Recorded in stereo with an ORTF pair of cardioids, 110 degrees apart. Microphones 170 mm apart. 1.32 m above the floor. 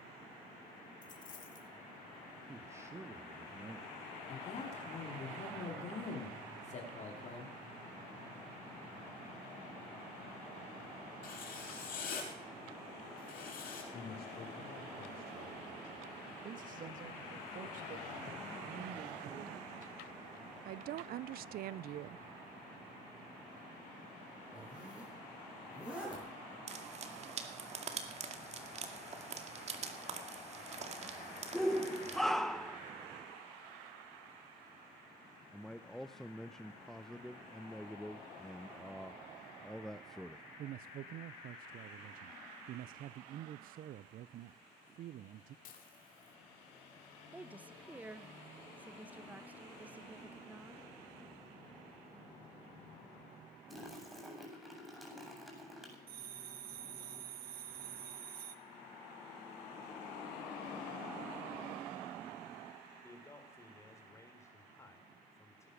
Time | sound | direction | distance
1.0 | a dropped coin | 55° left | 2.5 m
2.5 | a man speaking | 15° right | 1.3 m
4.3 | a man speaking | 45° left | 3.5 m
11.2 | writing | 55° left | 7.5 m
13.9 | a man speaking | 60° left | 6.5 m
16.4 | a man speaking | 50° right | 2 m
20.6 | a woman speaking | 60° right | 0.6 m
24.5 | a zipper | 5° right | 6.5 m
26.7 | frying | 40° right | 2.5 m
31.5 | a shout | straight ahead | 1.4 m
35.5 | a man speaking | 5° left | 0.6 m
40.6 | a man speaking | 60° right | 0.6 m
45.6 | dishes clattering | 55° left | 2.5 m
47.3 | a woman speaking | 10° right | 0.9 m
53.7 | a splash | straight ahead | 7.5 m
56.1 | a bell | 65° right | 1.1 m
63.0 | a man speaking | 15° left | 3.5 m